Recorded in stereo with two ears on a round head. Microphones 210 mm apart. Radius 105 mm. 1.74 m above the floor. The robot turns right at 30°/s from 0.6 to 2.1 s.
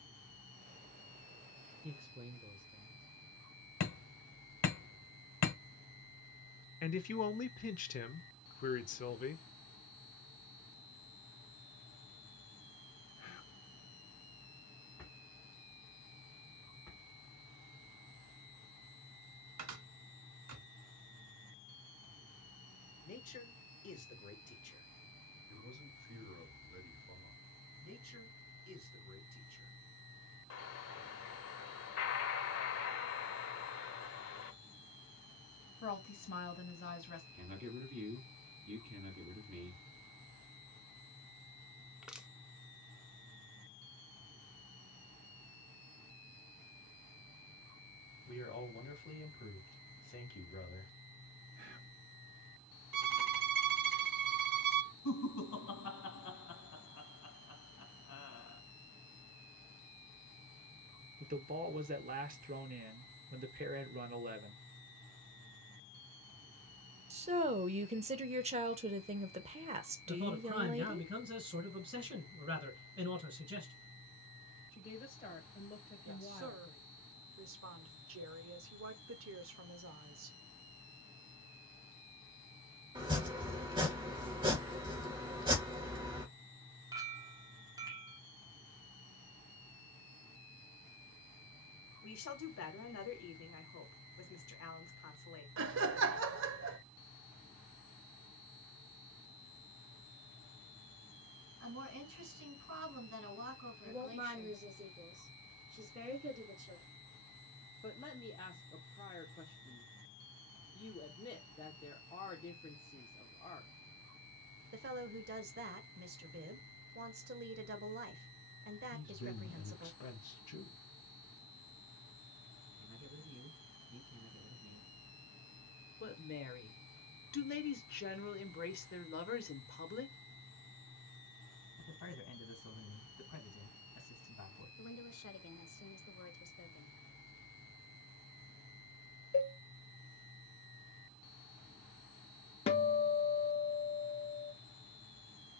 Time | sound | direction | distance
1.8 | a man speaking | 30° right (ahead or behind) | 0.5 m
3.8 | hammering | 75° left (ahead or behind) | 1.3 m
6.8 | a man speaking | 35° left (ahead or behind) | 0.5 m
13.2 | whispering | 75° left (ahead or behind) | 0.5 m
15.0 | a drawer | 10° left (ahead or behind) | 1.9 m
19.6 | a cupboard door | 80° right | 0.8 m
23.0 | a man speaking | 35° left (ahead or behind) | 1.1 m
25.5 | a man speaking | 55° right (ahead or behind) | 3 m
27.8 | a man speaking | 45° right (ahead or behind) | 3 m
30.5 | an explosion | 60° left (ahead or behind) | 1.0 m
35.8 | a woman speaking | 45° left (ahead or behind) | 1.5 m
37.3 | a man speaking | 35° right (ahead or behind) | 2.5 m
42.0 | crushing | 5° right (ahead or behind) | 0.5 m
48.2 | a man speaking | 40° left (ahead or behind) | 1.7 m
51.5 | whispering | 50° right (ahead or behind) | 2.5 m
52.9 | a violin | 85° right | 0.5 m
55.0 | laughter | 80° left | 1.8 m
61.2 | a man speaking | 35° right (ahead or behind) | 0.8 m
67.1 | a woman speaking | 25° right (ahead or behind) | 0.6 m
70.1 | a man speaking | 25° right (ahead or behind) | 2.5 m
74.7 | a woman speaking | 25° left (ahead or behind) | 1.3 m
76.0 | a woman speaking | 60° right (ahead or behind) | 0.8 m
83.0 | chopping | 20° right (ahead or behind) | 1.2 m
86.9 | a clink | 15° right (ahead or behind) | 0.6 m
92.0 | a woman speaking | 65° left (ahead or behind) | 1.7 m
95.6 | laughter | 55° right (ahead or behind) | 0.5 m
101.6 | a woman speaking | 55° right (ahead or behind) | 3 m
103.8 | a woman speaking | 35° right (ahead or behind) | 2.5 m
107.8 | a man speaking | 20° left (ahead or behind) | 0.9 m
114.7 | a woman speaking | 45° right (ahead or behind) | 0.9 m
118.9 | a man speaking | 70° left (ahead or behind) | 1.2 m
122.8 | a man speaking | 55° right (ahead or behind) | 2 m
126.0 | a woman speaking | 45° left (ahead or behind) | 1.0 m
131.8 | a man speaking | 70° left (ahead or behind) | 2 m
134.8 | a woman speaking | 65° left (ahead or behind) | 0.9 m
139.3 | a cowbell | 60° left (ahead or behind) | 2.5 m
142.7 | a guitar | 25° left (ahead or behind) | 0.5 m